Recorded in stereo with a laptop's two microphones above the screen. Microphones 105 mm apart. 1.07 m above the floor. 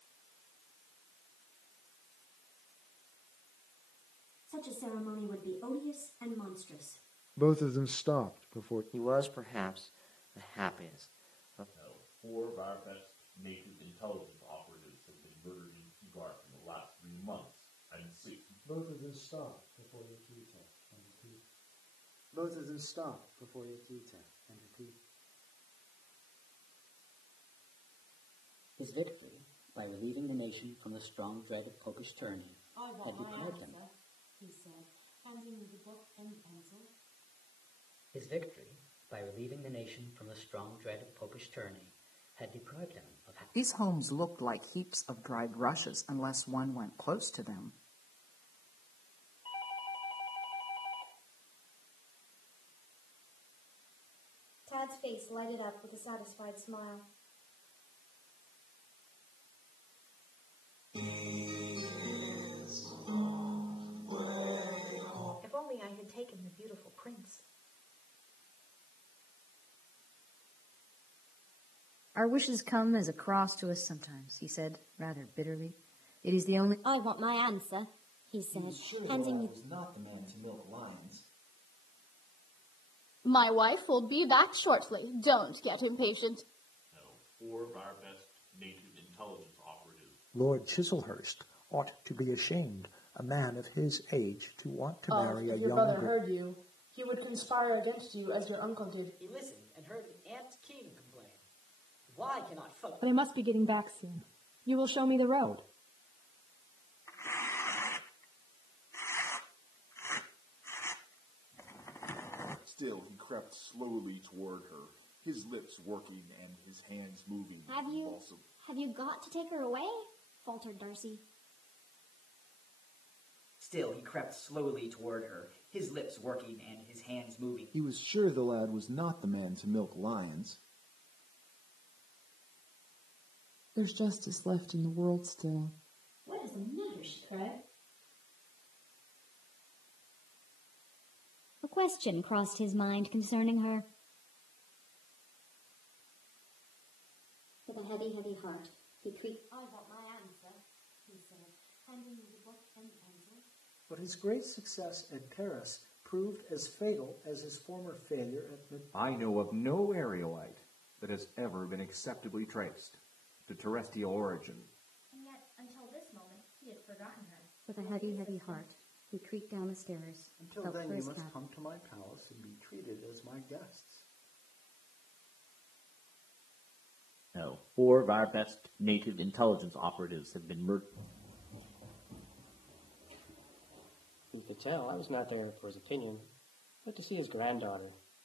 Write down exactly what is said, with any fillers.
Such a ceremony would be odious and monstrous. Both of them stopped before... He was perhaps the happiest. Of no, four of our best native intelligence operatives have been murdered in Kibar in the last three months, and six... Both of them stopped before Nikita and repeat. Both of them stopped before Nikita and repeat. His victory, by relieving the nation from the strong dread of Popish tyranny, had prepared him... he said, handing me the book and pencil. His victory, by relieving the nation from the strong dread of Popish tyranny, had deprived him of... These homes looked like heaps of dried rushes unless one went close to them. Tad's face lighted up with a satisfied smile. If only I had taken the beautiful prince. Our wishes come as a cross to us sometimes, he said, rather bitterly. It is the only... I want my answer, he said, he sure handing me... was not the man to milk lions. My wife will be back shortly. Don't get impatient. No, four of our best native intelligence operatives. Lord Chislehurst ought to be ashamed, a man of his age, to want to marry uh, a young... If your brother heard you, he would conspire against you as your uncle did. He listened and heard the Ant King complain. Why cannot folk... But I must be getting back soon. You will show me the road. Still, he crept slowly toward her, his lips working and his hands moving. Have you... Also... Have you got to take her away? Faltered Darcy. Still, he crept slowly toward her, his lips working and his hands moving. He was sure the lad was not the man to milk lions. There's justice left in the world still. What is the matter, she cried. A question crossed his mind concerning her. With a heavy, heavy heart, he tweaked. I want my answer, he said, handing me the book and pencil. But his great success at Paris proved as fatal as his former failure at Mid- I know of no aerolite that has ever been acceptably traced to terrestrial origin. And yet, until this moment, he had forgotten her. With a heavy, heavy heart, he creaked down the stairs. Until then, you must cap. come to my palace and be treated as my guests. No, four of our best native intelligence operatives have been murdered. You could tell I was not there for his opinion, but to see his granddaughter.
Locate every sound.
4.5 s a woman speaking: 30° left (ahead or behind), 9 m
7.4 s a man speaking: 10° left (ahead or behind), 0.5 m
8.9 s a man speaking: 5° left (ahead or behind), 0.7 m
11.8 s a man speaking: 35° left (ahead or behind), 5.5 m
18.6 s a man speaking: 65° left (ahead or behind), 5.5 m
22.3 s a man speaking: 35° right (ahead or behind), 2.5 m
28.8 s a man speaking: 50° right (ahead or behind), 1.8 m
32.8 s a woman speaking: 70° right (ahead or behind), 6.5 m
38.1 s a man speaking: 10° right (ahead or behind), 4.5 m
43.5 s a woman speaking: 30° left (ahead or behind), 0.9 m
49.5 s a doorbell: 60° left (ahead or behind), 3 m
54.7 s a woman speaking: 60° left (ahead or behind), 5.5 m
61.0 s a guitar: 55° right (ahead or behind), 6.5 m
65.4 s a woman speaking: 10° right (ahead or behind), 4.5 m
72.2 s a woman speaking: 25° right (ahead or behind), 0.7 m
76.8 s a woman speaking: 60° right (ahead or behind), 0.9 m
78.5 s a man speaking: 85° right, 5 m
83.2 s a woman speaking: 45° left (ahead or behind), 0.6 m
86.9 s a man speaking: 10° right (ahead or behind), 4.5 m
90.3 s a man speaking: 35° left (ahead or behind), 0.7 m
95.1 s a woman speaking: 45° right (ahead or behind), 6 m
99.2 s a man speaking: 5° right (ahead or behind), 3.5 m
103.0 s a woman speaking: 50° right (ahead or behind), 0.8 m
107.1 s tearing paper: 25° left (ahead or behind), 1.6 m
112.7 s a man speaking: 50° right (ahead or behind), 1.4 m
117.7 s a woman speaking: 60° right (ahead or behind), 1.0 m
123.6 s a man speaking: 5° left (ahead or behind), 8 m
127.7 s a man speaking: 55° right (ahead or behind), 0.8 m
133.8 s a woman speaking: 40° right (ahead or behind), 0.6 m
136.3 s a woman speaking: 75° right (ahead or behind), 7 m
141.6 s a woman speaking: 70° left (ahead or behind), 0.5 m
147.7 s a woman speaking: 60° left (ahead or behind), 2.5 m
149.5 s a woman speaking: 35° left (ahead or behind), 7.5 m
153.9 s a man speaking: 25° left (ahead or behind), 1.7 m
158.9 s a man speaking: 30° left (ahead or behind), 0.9 m
165.1 s a woman speaking: 20° left (ahead or behind), 9.5 m
167.7 s a woman speaking: 25° right (ahead or behind), 0.8 m
170.4 s a man speaking: 25° left (ahead or behind), 3 m
177.3 s a man speaking: 30° right (ahead or behind), 0.8 m
180.9 s running footsteps: 75° right (ahead or behind), 4.5 m; by 185.3 s 80° right, 7 m
184.3 s a man speaking: 60° left (ahead or behind), 1.4 m